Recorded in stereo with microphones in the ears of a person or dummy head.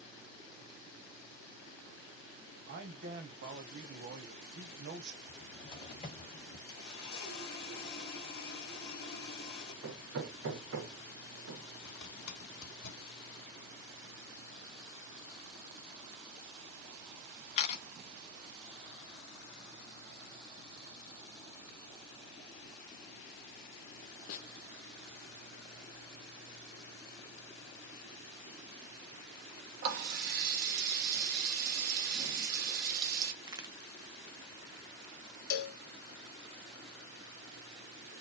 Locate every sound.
2.7 s a man speaking: 50° right (ahead or behind), 1.0 m
5.3 s a cupboard door: 35° left (ahead or behind), 1.9 m
6.7 s sawing: 50° left (ahead or behind), 2 m
9.8 s hammering: 65° right (ahead or behind), 1.2 m
11.8 s a zipper: 60° left (ahead or behind), 2 m
17.6 s a camera shutter: 40° left (ahead or behind), 0.7 m
24.3 s a snare drum: 45° left (ahead or behind), 0.6 m
29.8 s a running tap: 50° right (ahead or behind), 1.1 m
33.4 s a crack: 15° right (ahead or behind), 0.6 m
35.5 s a cowbell: 50° left (ahead or behind), 0.6 m